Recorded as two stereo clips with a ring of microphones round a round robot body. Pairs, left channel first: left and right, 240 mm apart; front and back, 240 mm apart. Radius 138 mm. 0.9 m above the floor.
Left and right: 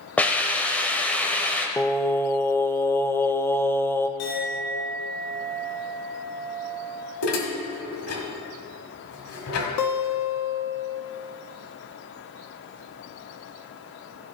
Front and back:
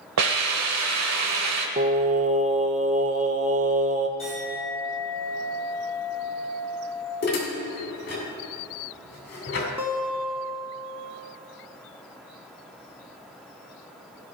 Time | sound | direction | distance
0.2 | a hiss | 175° left | 1.1 m
1.8 | singing | 165° left | 0.7 m
4.2 | a clink | 105° left | 4 m
7.2 | dishes clattering | 55° left | 2.0 m
9.8 | a guitar | 95° left | 1.0 m